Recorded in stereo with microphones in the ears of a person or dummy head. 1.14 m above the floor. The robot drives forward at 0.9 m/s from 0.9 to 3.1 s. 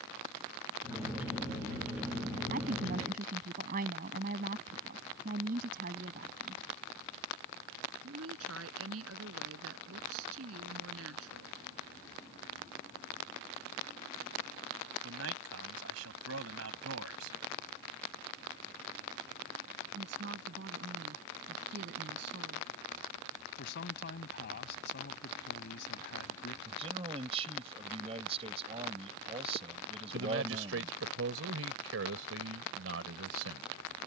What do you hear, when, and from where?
2.5 s a woman speaking: 50° right (ahead or behind)
8.0 s a woman speaking: 80° right
15.0 s a man speaking: 80° right
19.9 s a woman speaking: 65° right (ahead or behind)
23.6 s a man speaking: 60° left (ahead or behind)
26.6 s a man speaking: 35° right (ahead or behind)
30.1 s a man speaking: 80° right